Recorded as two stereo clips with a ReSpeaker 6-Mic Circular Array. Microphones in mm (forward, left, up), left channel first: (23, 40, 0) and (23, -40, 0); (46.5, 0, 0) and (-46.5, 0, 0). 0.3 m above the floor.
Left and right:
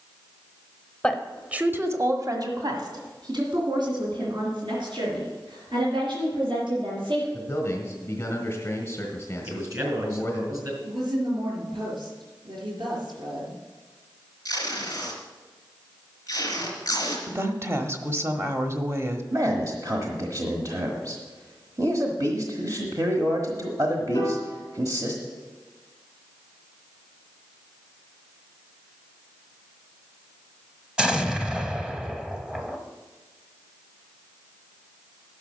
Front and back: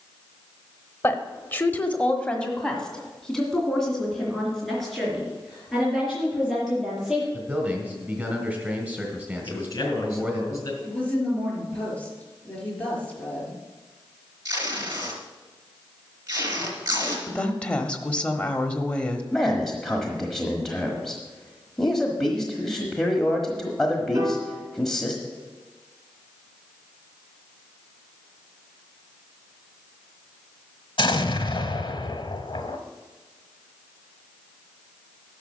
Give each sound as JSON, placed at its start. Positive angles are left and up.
{"t": 1.0, "sound": "a woman speaking", "azimuth_deg": 25, "distance_m": 1.0}
{"t": 7.3, "sound": "a man speaking", "azimuth_deg": 120, "distance_m": 1.7}
{"t": 9.4, "sound": "a man speaking", "azimuth_deg": -50, "distance_m": 4.0}
{"t": 10.8, "sound": "a woman speaking", "azimuth_deg": -75, "distance_m": 4.5}
{"t": 14.4, "sound": "tape being pulled", "azimuth_deg": 140, "distance_m": 3.5}
{"t": 17.3, "sound": "a woman speaking", "azimuth_deg": -70, "distance_m": 1.1}
{"t": 19.3, "sound": "a man speaking", "azimuth_deg": -85, "distance_m": 1.3}
{"t": 24.1, "sound": "a piano", "azimuth_deg": 125, "distance_m": 2.5}
{"t": 31.0, "sound": "an explosion", "azimuth_deg": -10, "distance_m": 0.7}